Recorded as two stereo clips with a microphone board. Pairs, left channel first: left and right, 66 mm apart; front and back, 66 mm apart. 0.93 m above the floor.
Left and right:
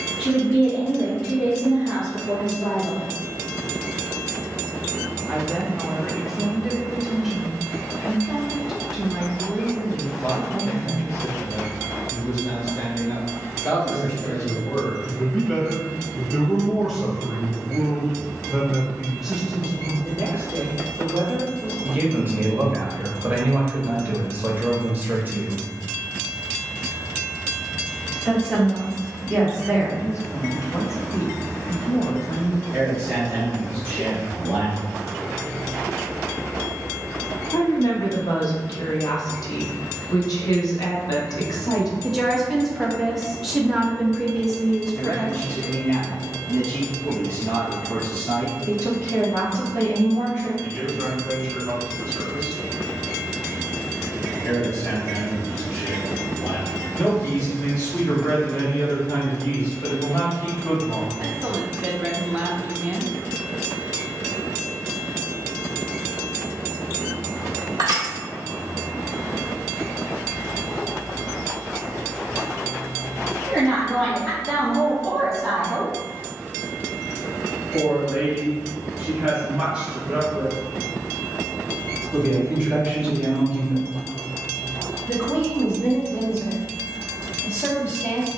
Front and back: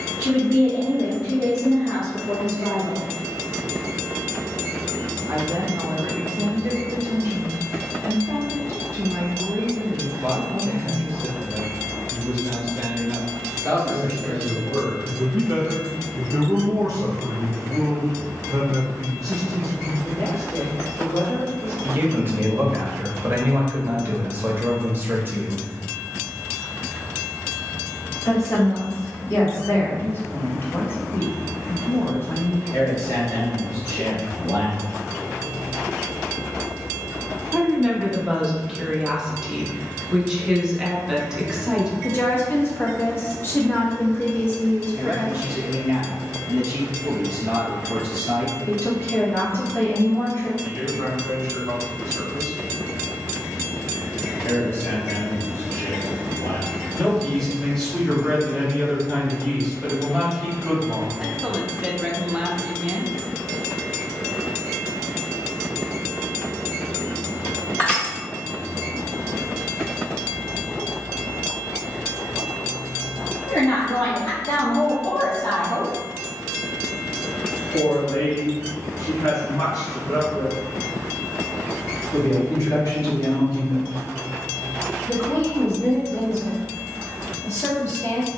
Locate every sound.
0.2 s a woman speaking: straight ahead, 1.3 m
5.3 s a woman speaking: straight behind, 0.5 m
10.2 s a man speaking: 120° left, 1.6 m
13.6 s a man speaking: 65° left, 1.5 m
15.1 s a man speaking: straight behind, 0.7 m
20.0 s a woman speaking: 35° right, 1.2 m
21.8 s a man speaking: 135° right, 0.7 m
28.2 s a woman speaking: 5° right, 1.6 m
30.0 s a woman speaking: 50° left, 0.7 m
32.7 s a man speaking: 10° left, 2.0 m
37.5 s a woman speaking: 100° left, 0.8 m
42.0 s a woman speaking: straight ahead, 0.7 m
45.0 s a man speaking: 145° left, 1.2 m
48.7 s a woman speaking: 45° left, 1.1 m
50.6 s a man speaking: 15° left, 1.8 m
54.4 s a man speaking: 50° left, 1.9 m
56.9 s a man speaking: 80° left, 1.6 m
61.2 s a man speaking: 120° right, 0.6 m
67.8 s crushing: 70° right, 0.8 m
73.5 s a woman speaking: straight ahead, 0.9 m
77.7 s a woman speaking: 15° right, 1.7 m
82.1 s a man speaking: 15° right, 1.6 m
85.0 s a woman speaking: 40° left, 1.6 m